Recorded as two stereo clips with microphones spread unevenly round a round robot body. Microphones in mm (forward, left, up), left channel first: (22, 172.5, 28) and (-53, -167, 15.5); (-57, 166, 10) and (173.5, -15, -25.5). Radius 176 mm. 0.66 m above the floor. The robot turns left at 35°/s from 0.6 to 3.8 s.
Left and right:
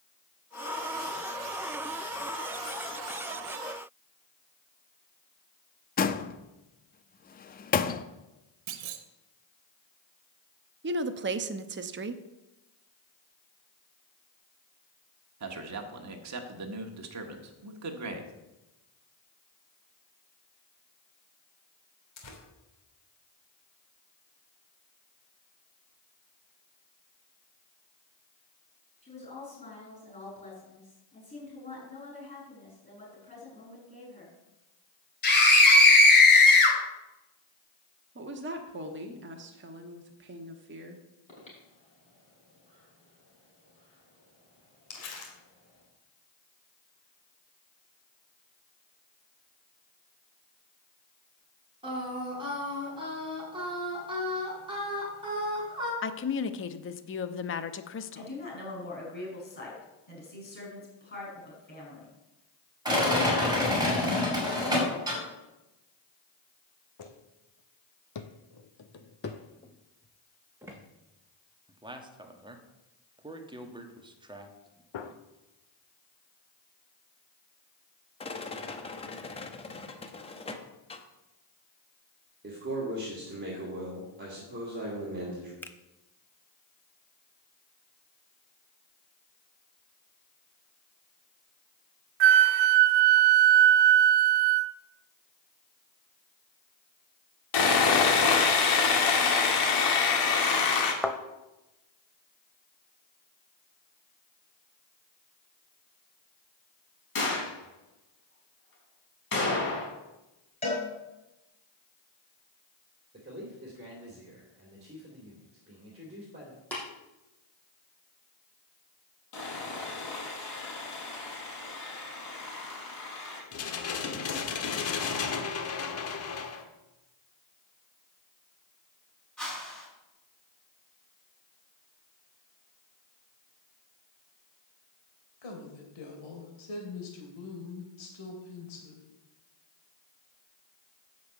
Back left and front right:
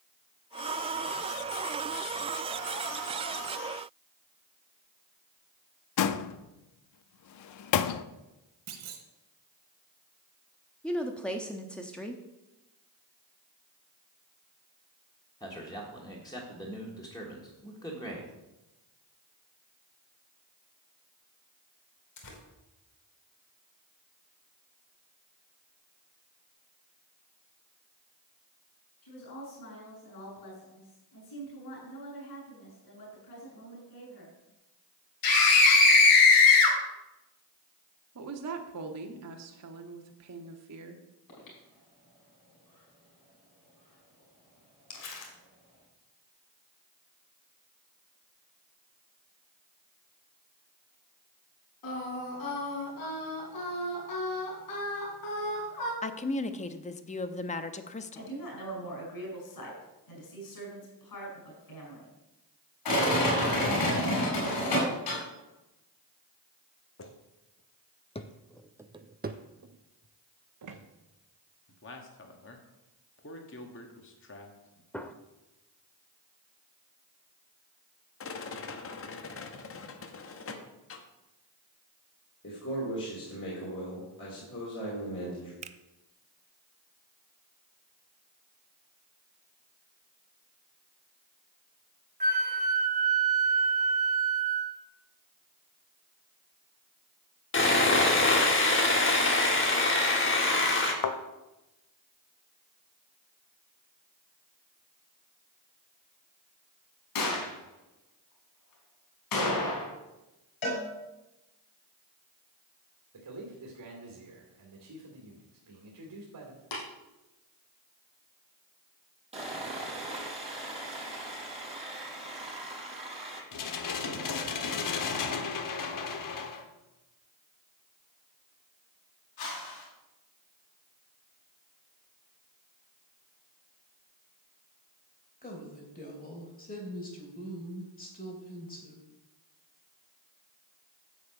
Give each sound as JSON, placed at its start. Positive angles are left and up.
{"t": 6.0, "sound": "a door slam", "azimuth_deg": 140, "distance_m": 0.5}
{"t": 8.7, "sound": "a clunk", "azimuth_deg": -90, "distance_m": 0.9}
{"t": 10.8, "sound": "a woman speaking", "azimuth_deg": -125, "distance_m": 0.7}
{"t": 15.4, "sound": "a man speaking", "azimuth_deg": -135, "distance_m": 1.5}
{"t": 22.2, "sound": "tearing paper", "azimuth_deg": 120, "distance_m": 3.0}
{"t": 29.0, "sound": "a woman speaking", "azimuth_deg": 145, "distance_m": 6.5}
{"t": 35.2, "sound": "a scream", "azimuth_deg": 140, "distance_m": 3.0}
{"t": 38.1, "sound": "a woman speaking", "azimuth_deg": -50, "distance_m": 1.1}
{"t": 41.3, "sound": "breathing", "azimuth_deg": 150, "distance_m": 5.5}
{"t": 44.9, "sound": "crumpling", "azimuth_deg": 125, "distance_m": 2.5}
{"t": 51.8, "sound": "singing", "azimuth_deg": 180, "distance_m": 5.0}
{"t": 56.0, "sound": "a woman speaking", "azimuth_deg": 85, "distance_m": 0.7}
{"t": 58.1, "sound": "a woman speaking", "azimuth_deg": 140, "distance_m": 5.5}
{"t": 62.9, "sound": "a rattle", "azimuth_deg": 180, "distance_m": 5.5}
{"t": 67.0, "sound": "footsteps", "azimuth_deg": 105, "distance_m": 1.9}
{"t": 71.7, "sound": "a man speaking", "azimuth_deg": -170, "distance_m": 1.3}
{"t": 74.9, "sound": "a gunshot", "azimuth_deg": 55, "distance_m": 0.9}
{"t": 78.2, "sound": "a rattle", "azimuth_deg": 145, "distance_m": 1.0}
{"t": 82.4, "sound": "a man speaking", "azimuth_deg": -160, "distance_m": 2.5}
{"t": 85.6, "sound": "a finger snap", "azimuth_deg": -5, "distance_m": 0.5}
{"t": 92.2, "sound": "a flute", "azimuth_deg": -105, "distance_m": 0.5}
{"t": 97.5, "sound": "sawing", "azimuth_deg": 95, "distance_m": 2.5}
{"t": 101.0, "sound": "a thud", "azimuth_deg": 165, "distance_m": 0.8}
{"t": 107.2, "sound": "a gunshot", "azimuth_deg": 135, "distance_m": 4.0}
{"t": 110.6, "sound": "a cowbell", "azimuth_deg": 150, "distance_m": 6.5}
{"t": 113.1, "sound": "a man speaking", "azimuth_deg": -30, "distance_m": 2.5}
{"t": 116.7, "sound": "tapping", "azimuth_deg": 160, "distance_m": 4.5}
{"t": 119.3, "sound": "sawing", "azimuth_deg": 35, "distance_m": 4.5}
{"t": 123.5, "sound": "dishes clattering", "azimuth_deg": 125, "distance_m": 1.3}
{"t": 129.4, "sound": "a whoosh", "azimuth_deg": 165, "distance_m": 5.5}
{"t": 135.4, "sound": "a woman speaking", "azimuth_deg": 80, "distance_m": 3.0}